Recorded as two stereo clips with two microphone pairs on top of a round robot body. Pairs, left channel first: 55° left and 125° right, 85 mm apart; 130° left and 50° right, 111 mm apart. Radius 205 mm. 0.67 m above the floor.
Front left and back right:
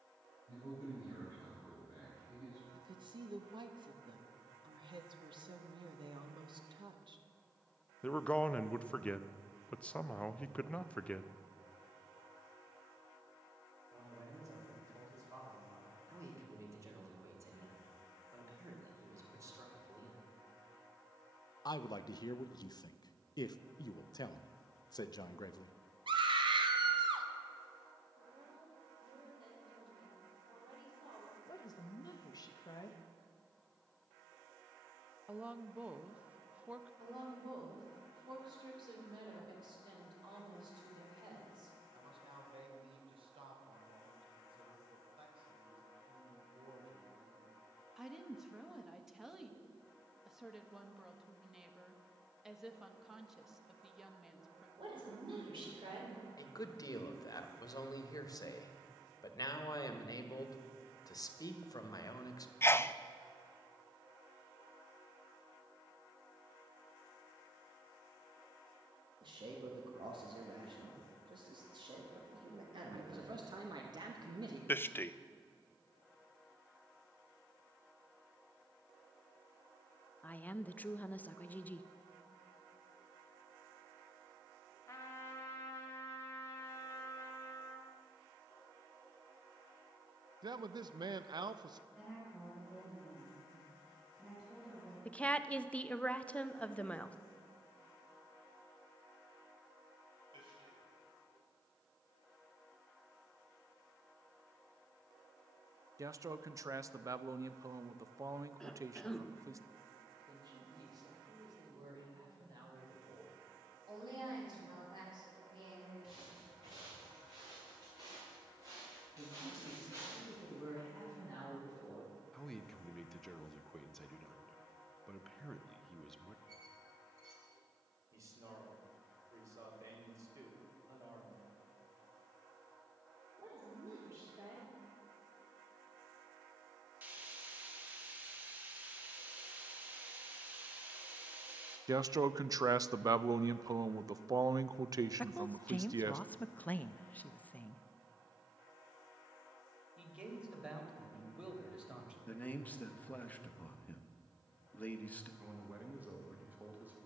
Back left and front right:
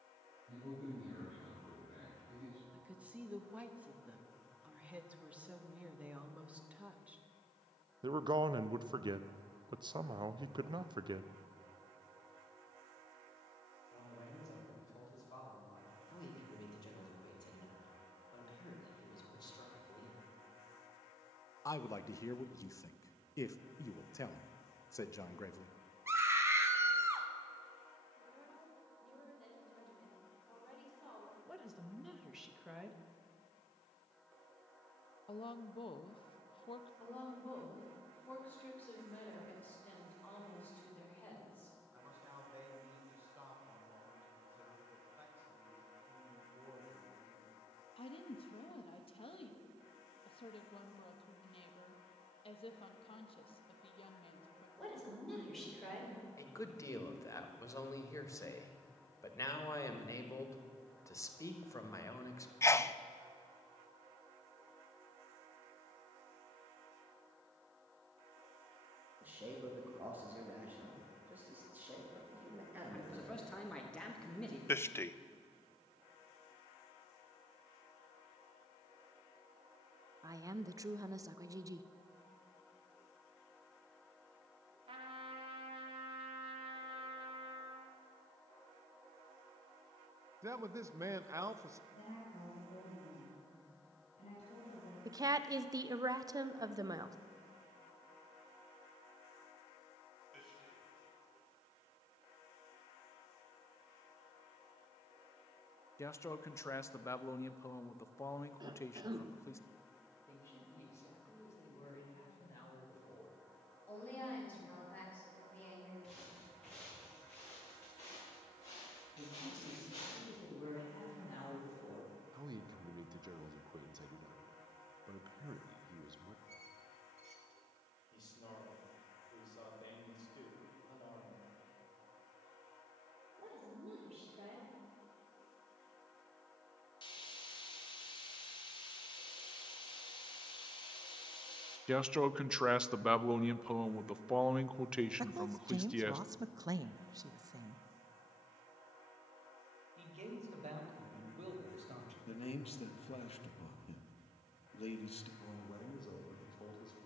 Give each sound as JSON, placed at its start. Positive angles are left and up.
{"t": 0.5, "sound": "a man speaking", "azimuth_deg": -145, "distance_m": 5.5}
{"t": 2.7, "sound": "a woman speaking", "azimuth_deg": -130, "distance_m": 1.5}
{"t": 8.0, "sound": "a man speaking", "azimuth_deg": -15, "distance_m": 0.6}
{"t": 13.9, "sound": "a man speaking", "azimuth_deg": -175, "distance_m": 4.5}
{"t": 16.1, "sound": "a man speaking", "azimuth_deg": 180, "distance_m": 2.5}
{"t": 21.6, "sound": "a man speaking", "azimuth_deg": 75, "distance_m": 0.6}
{"t": 26.1, "sound": "a scream", "azimuth_deg": -120, "distance_m": 1.6}
{"t": 28.2, "sound": "a woman speaking", "azimuth_deg": -140, "distance_m": 4.0}
{"t": 31.4, "sound": "a woman speaking", "azimuth_deg": 35, "distance_m": 1.0}
{"t": 35.3, "sound": "a woman speaking", "azimuth_deg": 160, "distance_m": 0.7}
{"t": 37.0, "sound": "a woman speaking", "azimuth_deg": -155, "distance_m": 3.5}
{"t": 41.9, "sound": "a man speaking", "azimuth_deg": -125, "distance_m": 3.0}
{"t": 48.0, "sound": "a woman speaking", "azimuth_deg": 150, "distance_m": 1.5}
{"t": 54.8, "sound": "a woman speaking", "azimuth_deg": -145, "distance_m": 4.0}
{"t": 56.4, "sound": "a man speaking", "azimuth_deg": 75, "distance_m": 1.5}
{"t": 62.6, "sound": "a sneeze", "azimuth_deg": 90, "distance_m": 0.6}
{"t": 69.2, "sound": "a man speaking", "azimuth_deg": -125, "distance_m": 2.0}
{"t": 72.9, "sound": "a man speaking", "azimuth_deg": -150, "distance_m": 1.5}
{"t": 74.7, "sound": "a man speaking", "azimuth_deg": 90, "distance_m": 0.6}
{"t": 80.2, "sound": "a woman speaking", "azimuth_deg": -5, "distance_m": 0.7}
{"t": 84.9, "sound": "a trumpet", "azimuth_deg": -5, "distance_m": 0.7}
{"t": 90.4, "sound": "a man speaking", "azimuth_deg": -110, "distance_m": 0.6}
{"t": 91.9, "sound": "a woman speaking", "azimuth_deg": 155, "distance_m": 4.5}
{"t": 95.0, "sound": "a woman speaking", "azimuth_deg": -10, "distance_m": 0.8}
{"t": 100.3, "sound": "a man speaking", "azimuth_deg": -145, "distance_m": 4.0}
{"t": 106.0, "sound": "a man speaking", "azimuth_deg": -175, "distance_m": 0.7}
{"t": 108.6, "sound": "a cough", "azimuth_deg": -20, "distance_m": 0.8}
{"t": 110.3, "sound": "a man speaking", "azimuth_deg": -165, "distance_m": 3.5}
{"t": 113.9, "sound": "a woman speaking", "azimuth_deg": -155, "distance_m": 5.0}
{"t": 116.0, "sound": "footsteps", "azimuth_deg": -145, "distance_m": 3.5}
{"t": 119.2, "sound": "a man speaking", "azimuth_deg": -170, "distance_m": 6.5}
{"t": 122.3, "sound": "a man speaking", "azimuth_deg": -25, "distance_m": 0.8}
{"t": 126.5, "sound": "a squeak", "azimuth_deg": -75, "distance_m": 1.7}
{"t": 128.1, "sound": "a man speaking", "azimuth_deg": 180, "distance_m": 2.5}
{"t": 133.4, "sound": "a woman speaking", "azimuth_deg": -75, "distance_m": 2.5}
{"t": 137.0, "sound": "frying", "azimuth_deg": 165, "distance_m": 1.7}
{"t": 141.9, "sound": "a man speaking", "azimuth_deg": -135, "distance_m": 0.6}
{"t": 145.2, "sound": "a woman speaking", "azimuth_deg": -5, "distance_m": 0.5}
{"t": 150.0, "sound": "a man speaking", "azimuth_deg": -45, "distance_m": 2.0}
{"t": 152.3, "sound": "a man speaking", "azimuth_deg": 125, "distance_m": 1.1}
{"t": 155.4, "sound": "a man speaking", "azimuth_deg": 165, "distance_m": 1.8}